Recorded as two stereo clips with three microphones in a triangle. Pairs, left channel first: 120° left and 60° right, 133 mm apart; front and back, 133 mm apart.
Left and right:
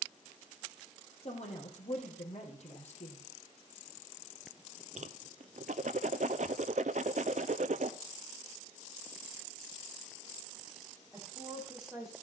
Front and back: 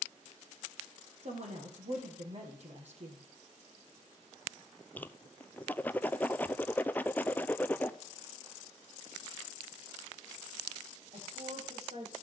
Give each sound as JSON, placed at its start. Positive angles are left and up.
{"t": 1.2, "sound": "a woman speaking", "azimuth_deg": 150, "distance_m": 3.5}
{"t": 5.0, "sound": "a whoosh", "azimuth_deg": -75, "distance_m": 0.5}
{"t": 11.1, "sound": "a woman speaking", "azimuth_deg": -150, "distance_m": 6.5}